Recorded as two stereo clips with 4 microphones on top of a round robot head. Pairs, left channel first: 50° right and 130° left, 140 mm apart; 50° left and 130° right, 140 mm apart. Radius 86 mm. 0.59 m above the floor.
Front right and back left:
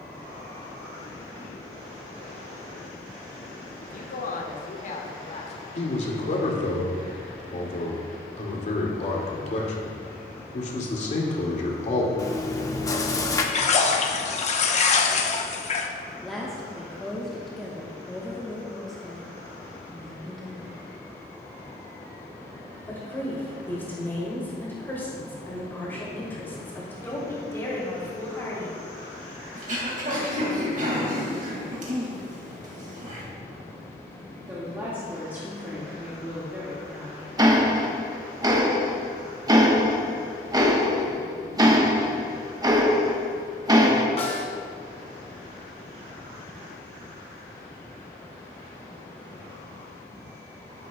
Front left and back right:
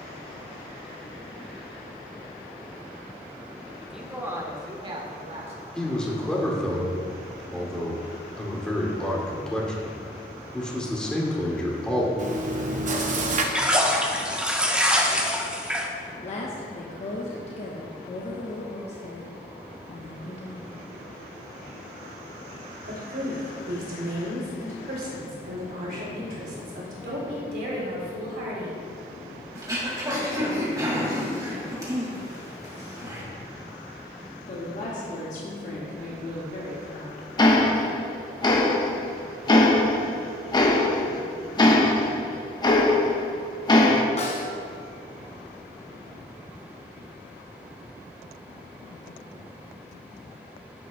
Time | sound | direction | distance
3.8 | a woman speaking | 40° right | 1.4 m
5.8 | a man speaking | 35° right | 2 m
12.2 | chewing | 115° right | 1.1 m
13.5 | a splash | 50° right | 1.0 m
16.1 | a woman speaking | 40° left | 1.1 m
22.9 | a woman speaking | 125° right | 3 m
27.0 | a woman speaking | 120° right | 3 m
29.6 | throat clearing | 160° left | 2.5 m
34.5 | a woman speaking | 60° left | 1.6 m
37.4 | ticking | 85° left | 1.0 m
44.2 | a snare drum | straight ahead | 1.6 m